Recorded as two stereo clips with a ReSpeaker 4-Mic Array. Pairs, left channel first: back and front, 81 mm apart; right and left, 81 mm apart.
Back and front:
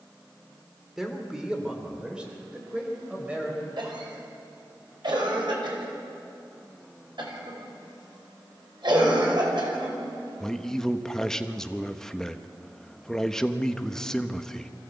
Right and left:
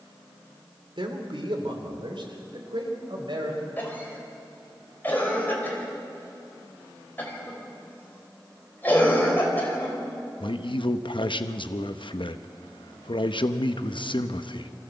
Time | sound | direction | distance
1.0 | a man speaking | 85° left | 3 m
3.8 | a cough | 20° right | 5 m
10.4 | a man speaking | 95° right | 1.0 m